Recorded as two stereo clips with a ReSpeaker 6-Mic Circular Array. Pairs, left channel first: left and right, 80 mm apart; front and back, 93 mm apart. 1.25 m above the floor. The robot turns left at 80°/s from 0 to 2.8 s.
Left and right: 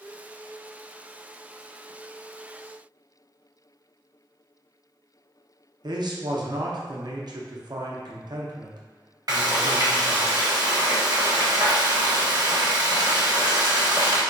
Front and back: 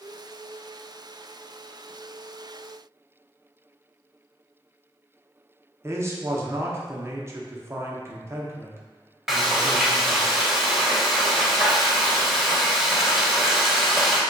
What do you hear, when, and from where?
5.8 s a man speaking: 120° right, 0.7 m
9.3 s frying: 95° right, 1.0 m